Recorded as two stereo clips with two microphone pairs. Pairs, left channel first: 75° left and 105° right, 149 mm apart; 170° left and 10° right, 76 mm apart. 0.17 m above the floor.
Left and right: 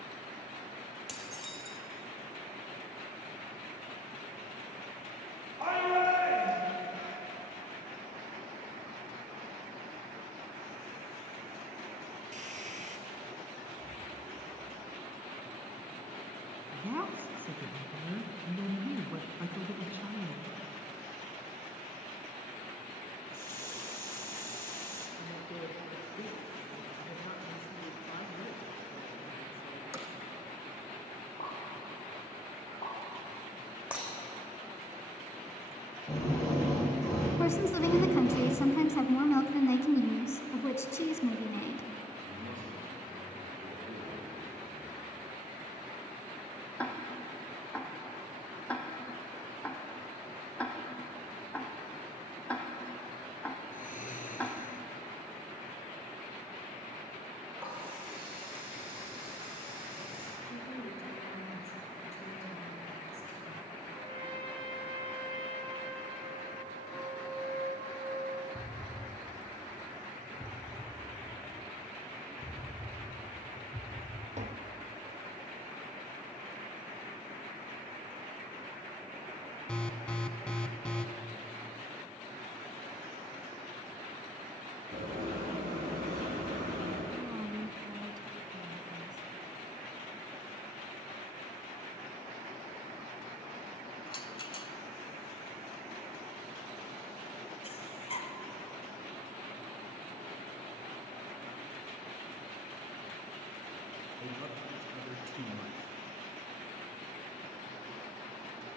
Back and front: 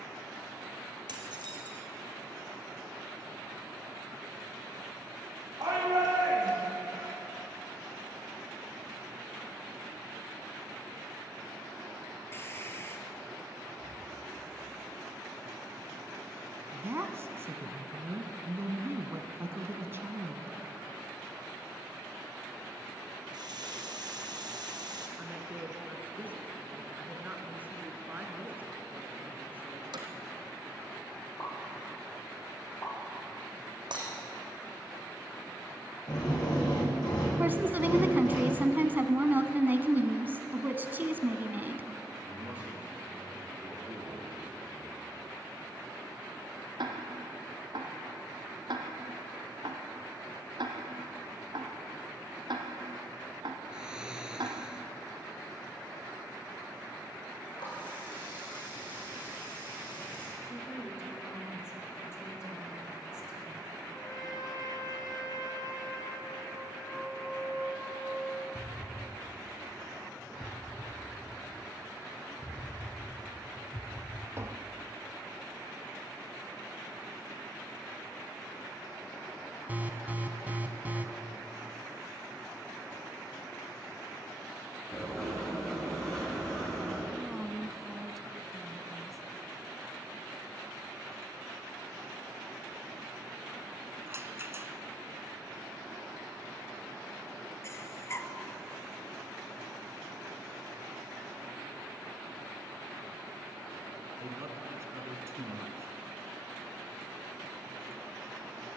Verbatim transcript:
Yes, said the Emperor, and then you wept like a little child. I might go as far as this, but I have not considered five other things. Persons living in the country sometimes have more milk than they can use, of which cheese may be made. They love each other too much.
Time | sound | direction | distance
1.1 | dishes clattering | 15° right | 2.5 m
5.6 | a shout | 45° right | 9.5 m
12.3 | a squeak | 135° right | 2 m
13.8 | breathing | 35° right | 5 m
16.7 | a woman speaking | 35° right | 1.3 m
23.3 | a running tap | 5° left | 3 m
25.2 | a woman speaking | 50° left | 2.5 m
29.9 | hammering | 30° right | 2.5 m
31.4 | a pop | 120° left | 7 m
33.9 | breaking glass | 25° right | 6 m
36.1 | a drill | 145° left | 8 m
37.4 | a woman speaking | 25° left | 1.2 m
42.2 | a man speaking | 75° right | 6.5 m
46.8 | ticking | 5° right | 2 m
53.7 | snoring | 70° left | 1.3 m
57.6 | a running tap | straight behind | 7.5 m
60.4 | a woman speaking | 115° left | 6 m
63.9 | a trumpet | 155° right | 4 m
68.5 | an explosion | 165° left | 0.8 m
74.4 | tapping | 65° right | 1.3 m
79.7 | an alarm | 5° left | 1.0 m
84.9 | writing | 105° right | 7 m
87.1 | a woman speaking | 105° right | 1.2 m
94.1 | a rattle | 35° left | 0.9 m
97.6 | breathing | 120° left | 1.1 m
104.2 | a man speaking | 40° right | 2.0 m